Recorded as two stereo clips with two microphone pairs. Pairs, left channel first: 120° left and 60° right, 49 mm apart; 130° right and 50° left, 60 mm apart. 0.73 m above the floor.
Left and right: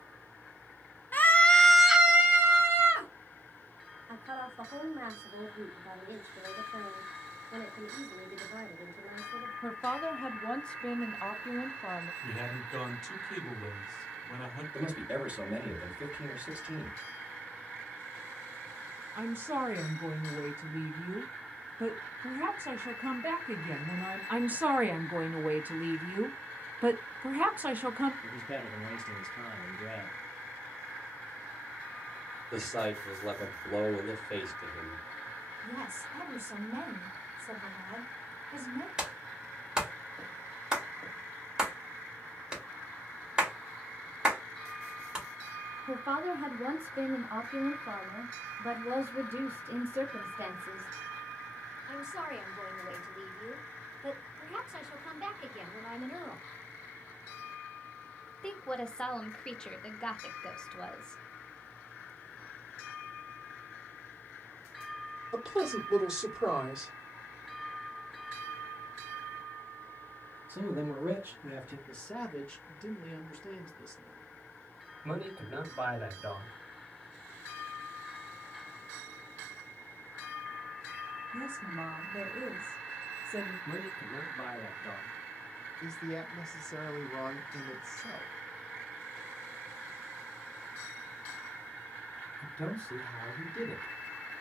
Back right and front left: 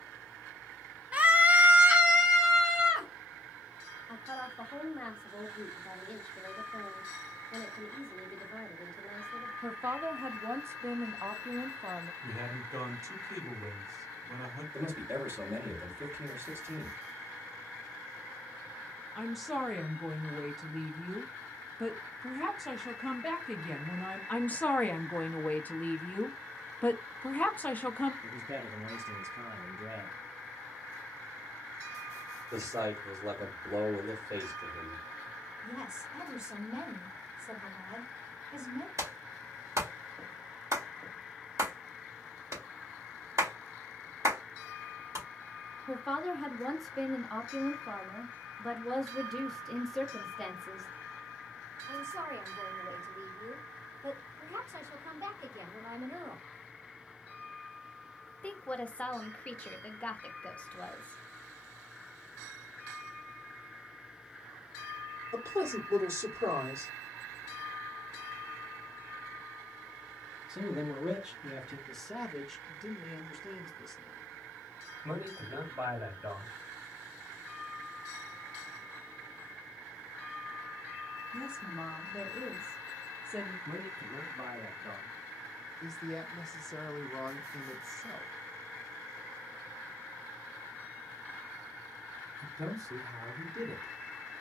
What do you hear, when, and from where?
1.1 s a scream: 105° left, 0.6 m; by 3.1 s 30° right, 1.0 m
4.1 s a woman speaking: 65° right, 1.4 m
9.6 s a woman speaking: 60° left, 0.5 m
12.2 s a man speaking: 35° left, 2 m
14.7 s a man speaking: 5° left, 2 m
19.1 s a woman speaking: 40° right, 0.7 m
24.3 s a woman speaking: 90° right, 0.5 m
28.2 s a man speaking: 55° left, 0.6 m
32.5 s a man speaking: 35° left, 1.9 m
35.6 s a woman speaking: 20° right, 1.6 m
39.0 s a clap: 15° left, 1.8 m
45.9 s a woman speaking: 45° right, 1.3 m
51.9 s a woman speaking: 15° left, 2 m
58.4 s a woman speaking: 175° left, 0.7 m
65.3 s a woman speaking: 25° left, 2 m
70.5 s a man speaking: 20° right, 1.3 m
71.9 s a man speaking: 160° left, 0.8 m
75.0 s a man speaking: 10° left, 2.5 m
81.3 s a woman speaking: 15° right, 1.4 m
83.7 s a man speaking: 65° left, 1.5 m
85.8 s a man speaking: 160° left, 0.6 m
92.4 s a man speaking: 55° left, 1.8 m